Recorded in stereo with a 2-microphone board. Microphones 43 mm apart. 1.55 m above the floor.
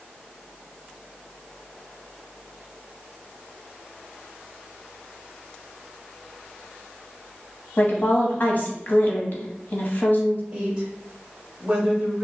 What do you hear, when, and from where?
7.8 s a woman speaking: 45° left (ahead or behind), 0.8 m
10.5 s a woman speaking: 15° right (ahead or behind), 1.7 m